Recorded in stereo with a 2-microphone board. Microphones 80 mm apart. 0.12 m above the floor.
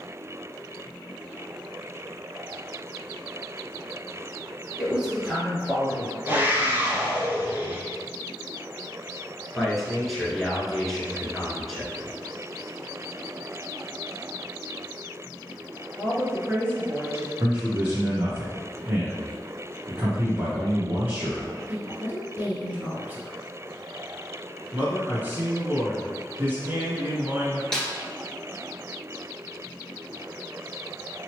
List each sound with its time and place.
4.8 s a man speaking: 10° right (ahead or behind), 1.7 m
6.3 s a scream: 25° right (ahead or behind), 1.3 m
9.6 s a man speaking: centre (ahead or behind), 1.3 m
16.0 s a woman speaking: 25° right (ahead or behind), 1.9 m
17.4 s a man speaking: 25° right (ahead or behind), 1.2 m
21.7 s a woman speaking: 25° right (ahead or behind), 1.6 m
24.7 s a man speaking: 25° right (ahead or behind), 1.2 m
27.7 s a snare drum: 5° left (ahead or behind), 1.0 m